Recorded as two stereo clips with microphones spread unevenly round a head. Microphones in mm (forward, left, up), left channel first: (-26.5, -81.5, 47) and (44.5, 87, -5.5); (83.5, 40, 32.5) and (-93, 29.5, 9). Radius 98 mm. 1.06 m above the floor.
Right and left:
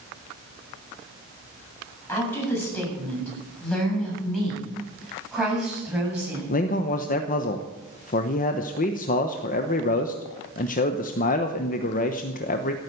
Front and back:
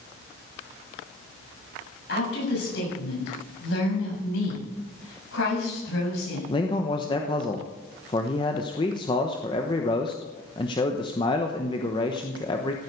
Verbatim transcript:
After the statement, "Learn of me," Christ throws in, Lincoln was their puzzle, for he had a sweet sauce for every roast and showed the smile of invigoration to every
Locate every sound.
2.1 s a woman speaking: 35° right, 7.5 m; by 6.4 s 15° right, 7.5 m
6.5 s a man speaking: 65° right, 1.0 m